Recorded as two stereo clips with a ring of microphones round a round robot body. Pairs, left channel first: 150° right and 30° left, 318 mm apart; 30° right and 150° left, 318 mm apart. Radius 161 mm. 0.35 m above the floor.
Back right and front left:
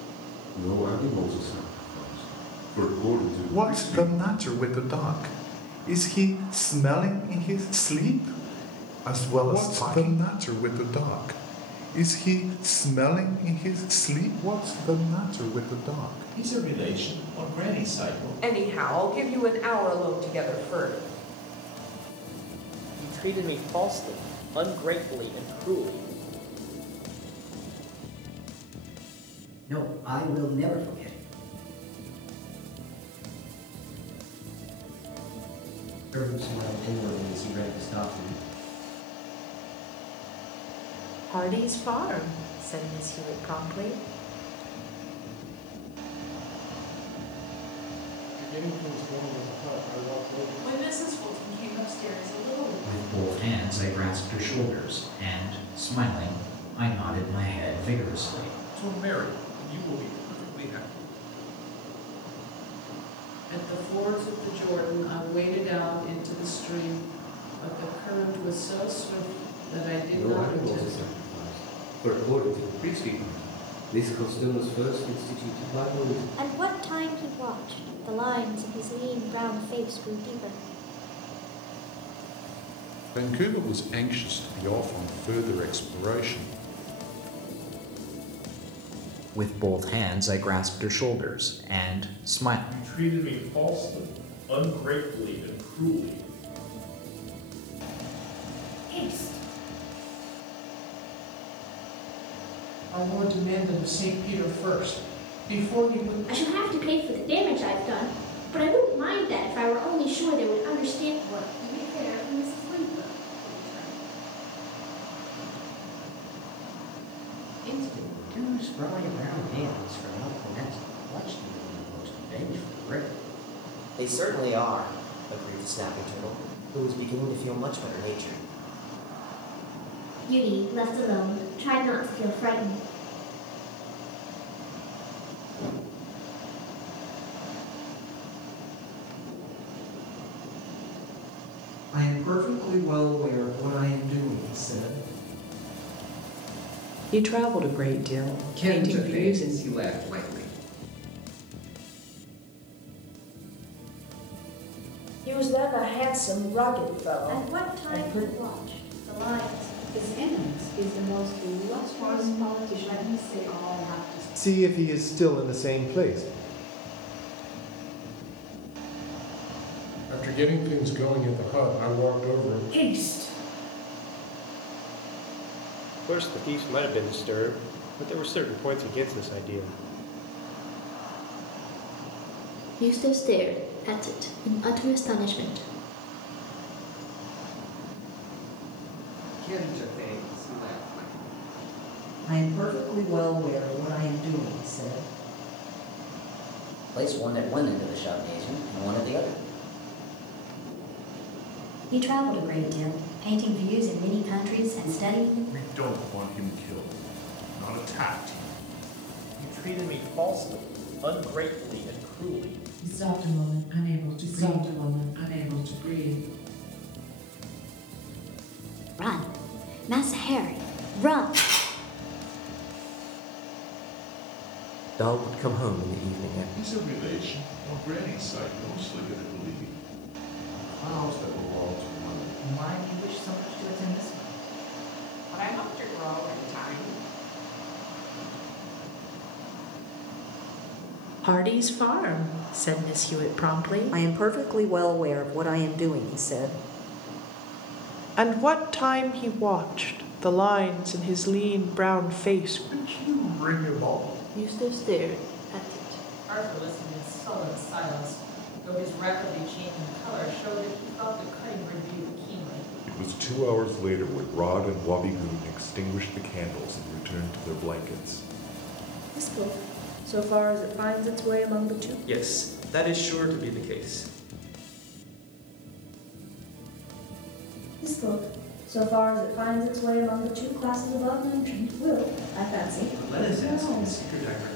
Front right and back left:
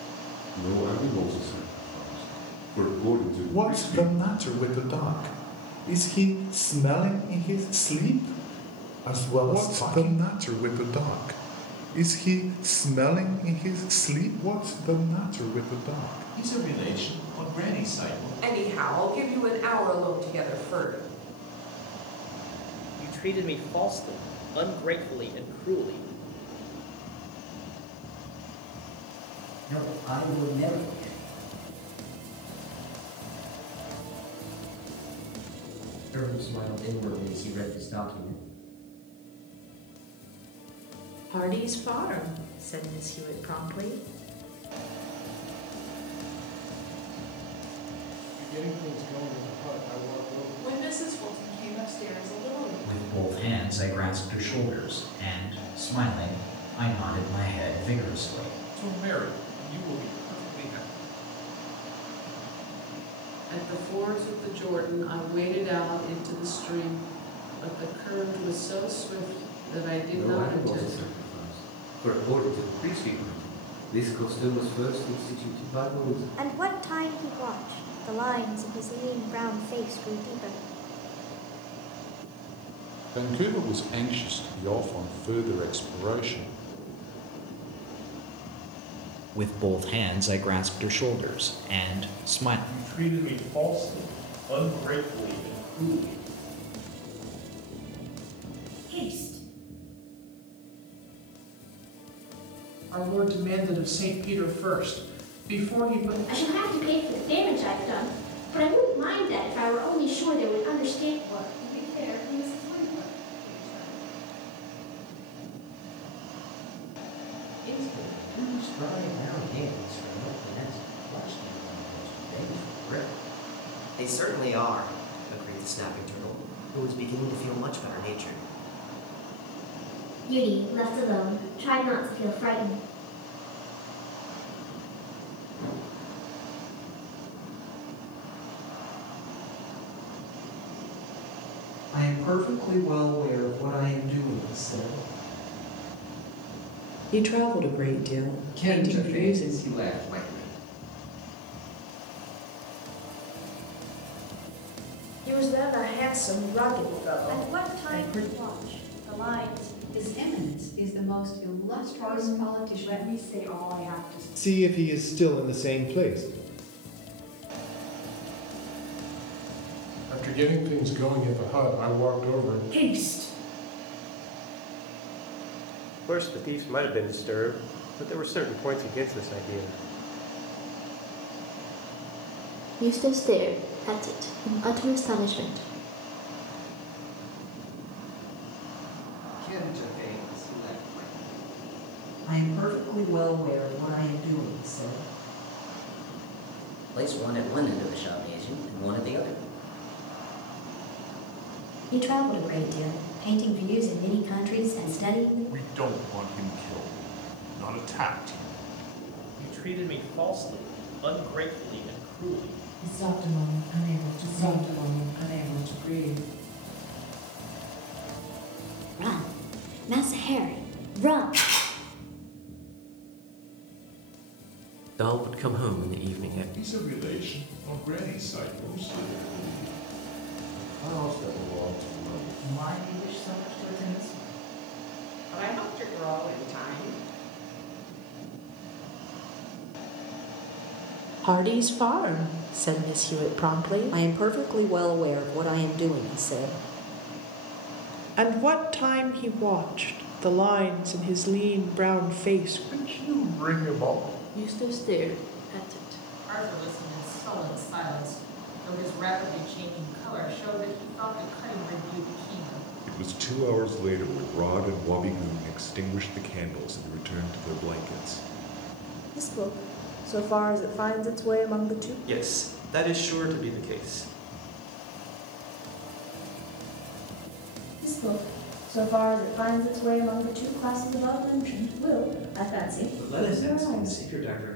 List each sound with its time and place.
0.6 s a man speaking: 90° right, 5.5 m
3.5 s a man speaking: 65° right, 1.5 m
9.5 s a man speaking: straight behind, 1.0 m
14.4 s a man speaking: 25° right, 0.9 m
16.4 s a man speaking: 40° right, 3 m
18.4 s a woman speaking: 125° left, 2.5 m
23.0 s a man speaking: 35° right, 0.9 m
29.7 s a man speaking: 55° right, 4.5 m
36.1 s a man speaking: 95° right, 6 m
41.3 s a woman speaking: 70° right, 1.3 m
48.2 s a man speaking: 150° left, 3 m
50.6 s a woman speaking: 105° right, 5 m
52.8 s a man speaking: 35° right, 6 m
58.8 s a man speaking: 165° left, 2.5 m
63.5 s a woman speaking: 145° left, 3.5 m
70.1 s a man speaking: 80° right, 5.5 m
76.4 s a woman speaking: 80° left, 1.1 m
83.2 s a man speaking: 155° right, 1.2 m
89.3 s a man speaking: 100° left, 0.9 m
92.7 s a man speaking: 110° right, 2.5 m
98.9 s a woman speaking: 160° right, 4 m
102.9 s a woman speaking: 105° left, 4 m
106.3 s a woman speaking: 60° right, 5 m
111.2 s a woman speaking: 55° right, 3 m
117.7 s a man speaking: 60° right, 3.5 m
124.0 s a man speaking: 45° right, 2 m
130.3 s a woman speaking: 75° right, 5.5 m
135.6 s a whoosh: 75° right, 1.9 m
141.9 s a woman speaking: 35° right, 4.5 m
147.1 s a woman speaking: 55° right, 1.5 m
148.6 s a man speaking: 60° right, 5 m
155.3 s a woman speaking: 80° right, 2.0 m
157.3 s a woman speaking: 90° left, 3 m
159.9 s a woman speaking: 40° right, 6 m
162.0 s a woman speaking: 70° right, 5 m
164.4 s a man speaking: 75° right, 0.9 m
170.1 s a man speaking: 160° left, 1.9 m
172.7 s a woman speaking: 175° right, 4.5 m
176.1 s a man speaking: 100° right, 1.0 m
182.8 s a woman speaking: 140° right, 1.1 m
189.4 s a man speaking: 55° right, 5 m
192.3 s a woman speaking: 75° right, 5.5 m
196.9 s a man speaking: 75° right, 2.5 m
201.9 s a woman speaking: 5° right, 2.5 m
205.5 s a man speaking: 155° left, 2.5 m
209.4 s a man speaking: 110° left, 2 m
212.8 s a woman speaking: 95° right, 5.5 m
214.2 s a woman speaking: 25° right, 3 m
219.0 s a woman speaking: 125° left, 1.2 m
221.3 s a camera shutter: 70° right, 5 m
225.0 s a man speaking: 135° left, 1.0 m
226.6 s a man speaking: 60° right, 4.5 m
230.5 s a man speaking: 140° right, 4 m
232.4 s a man speaking: 60° right, 4.5 m
235.3 s a woman speaking: 160° right, 3.5 m
241.2 s a woman speaking: 145° right, 1.0 m
243.9 s a woman speaking: 100° left, 0.9 m
248.2 s a woman speaking: 125° left, 0.9 m
252.7 s a man speaking: 115° right, 1.9 m
254.3 s a woman speaking: 50° right, 0.9 m
256.3 s a woman speaking: 100° left, 4 m
262.9 s a man speaking: 130° left, 1.1 m
269.2 s a woman speaking: 40° left, 1.1 m
272.1 s a man speaking: 175° left, 1.7 m
277.8 s a woman speaking: 70° right, 5.5 m
283.0 s a man speaking: 100° right, 5 m